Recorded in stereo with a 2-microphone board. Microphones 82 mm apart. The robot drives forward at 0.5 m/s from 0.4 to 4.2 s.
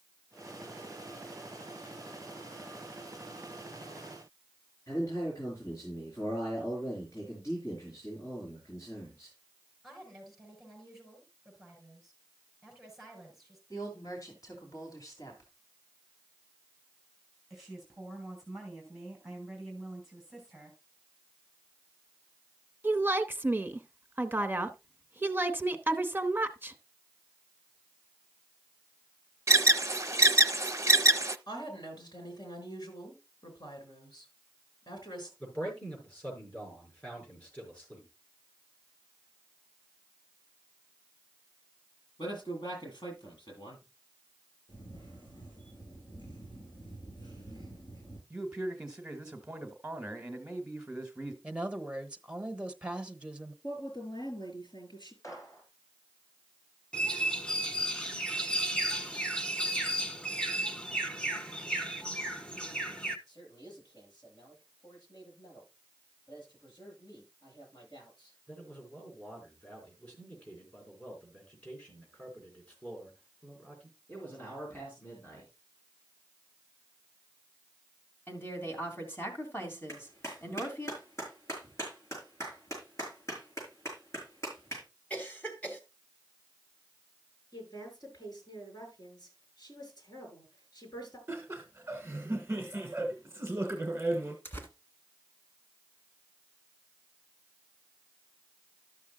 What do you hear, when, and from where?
4.9 s a man speaking: 40° left (ahead or behind), 4.5 m
9.8 s a woman speaking: 5° right (ahead or behind), 5.5 m
13.7 s a woman speaking: 45° left (ahead or behind), 2.5 m
17.5 s a woman speaking: 5° right (ahead or behind), 3 m
22.8 s a woman speaking: 25° right (ahead or behind), 0.9 m
29.5 s an alarm: 40° right (ahead or behind), 0.6 m
31.5 s a woman speaking: 60° left (ahead or behind), 4.5 m
35.4 s a man speaking: 15° left (ahead or behind), 5.5 m
42.2 s a man speaking: 70° left (ahead or behind), 7 m
44.7 s a camera shutter: 75° left (ahead or behind), 6 m
48.3 s a man speaking: 15° right (ahead or behind), 1.2 m
51.4 s a woman speaking: 15° right (ahead or behind), 1.0 m
53.6 s a woman speaking: 75° left (ahead or behind), 4.5 m
55.2 s a gunshot: 45° left (ahead or behind), 4.5 m
56.9 s a bird: 10° left (ahead or behind), 1.0 m
63.3 s a man speaking: 60° left (ahead or behind), 10 m
68.5 s a man speaking: 15° left (ahead or behind), 4 m
74.1 s a man speaking: 25° left (ahead or behind), 4 m
78.3 s a woman speaking: 25° left (ahead or behind), 3 m
79.9 s a clap: 35° left (ahead or behind), 5.5 m
85.1 s a cough: 20° left (ahead or behind), 3 m
87.5 s a woman speaking: 55° left (ahead or behind), 6 m
91.3 s laughter: 30° right (ahead or behind), 1.3 m
94.5 s tearing paper: 25° left (ahead or behind), 1.9 m